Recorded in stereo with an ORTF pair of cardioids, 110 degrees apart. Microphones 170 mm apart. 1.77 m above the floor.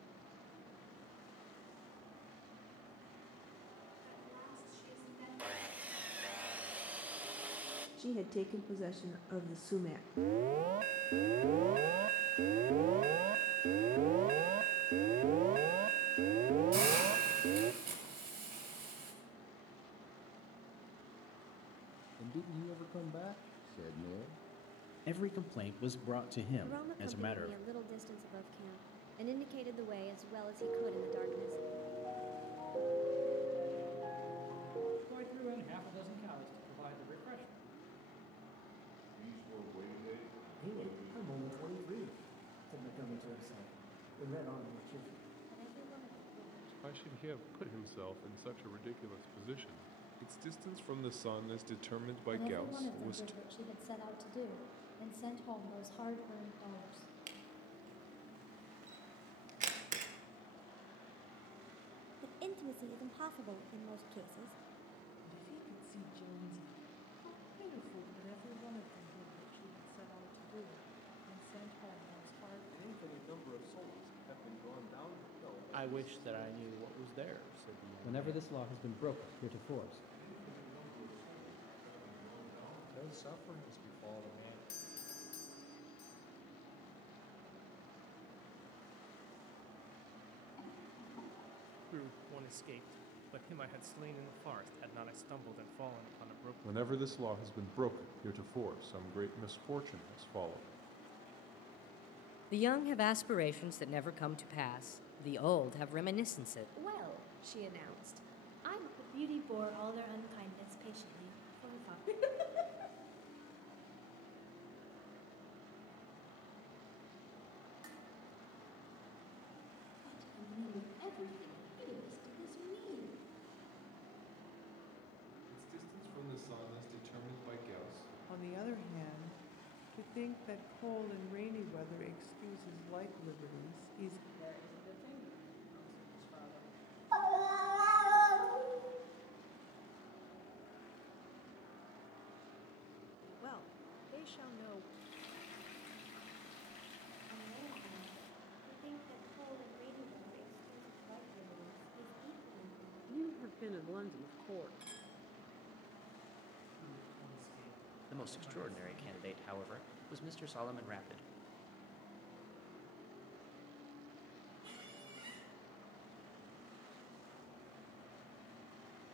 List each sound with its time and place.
4.0 s a woman speaking: 50° right, 5.5 m; by 5.3 s 45° right, 6.5 m
5.4 s sawing: 10° right, 1.3 m
8.0 s a woman speaking: 5° left, 0.9 m
10.2 s an alarm: 50° right, 0.6 m
16.7 s a hiss: 65° right, 8.5 m
22.2 s a man speaking: 30° left, 0.5 m
25.1 s a man speaking: 40° left, 0.8 m
26.6 s a woman speaking: 65° right, 0.7 m
30.6 s a piano: 25° right, 5 m
35.1 s a man speaking: 50° right, 2.5 m
39.2 s a man speaking: 40° right, 3 m
40.6 s a man speaking: 20° right, 2.5 m
45.5 s a woman speaking: 5° right, 5 m
46.8 s a man speaking: 10° right, 0.7 m
50.2 s a man speaking: 50° right, 0.8 m
52.3 s a woman speaking: 30° left, 3 m
57.3 s a camera shutter: 50° right, 2 m
62.2 s a woman speaking: 30° right, 0.9 m
65.2 s a woman speaking: 55° left, 2.5 m
68.2 s a woman speaking: 10° left, 2 m
72.7 s a man speaking: 25° left, 2.5 m
75.7 s a man speaking: 45° right, 1.0 m
78.0 s a man speaking: 40° left, 0.6 m
80.1 s a man speaking: 70° right, 9.5 m
82.9 s a man speaking: 20° left, 1.8 m
84.7 s a doorbell: 65° left, 2.5 m
90.6 s a rattle: 20° left, 6.5 m
91.9 s a man speaking: 50° right, 0.6 m
96.6 s a man speaking: 25° right, 1.0 m
102.5 s a man speaking: 55° left, 0.5 m
106.8 s a woman speaking: 55° right, 1.2 m
109.0 s a woman speaking: 40° right, 1.6 m
112.1 s a giggle: 60° left, 1.6 m
117.8 s dishes clattering: 25° right, 3.5 m
120.0 s a woman speaking: 25° left, 6.5 m
125.5 s a man speaking: 60° right, 4 m
128.3 s a woman speaking: 55° left, 1.1 m
134.4 s a woman speaking: 20° left, 3 m
137.1 s a scream: 25° right, 3 m
143.4 s a woman speaking: 35° left, 0.7 m
144.9 s frying: 45° left, 3 m
147.3 s a woman speaking: 40° right, 2 m
153.1 s a woman speaking: 10° right, 0.6 m
154.8 s a clink: 5° right, 5 m
156.8 s a man speaking: 65° right, 9.5 m
158.1 s a man speaking: straight ahead, 1.4 m
164.6 s a squeak: 30° right, 5 m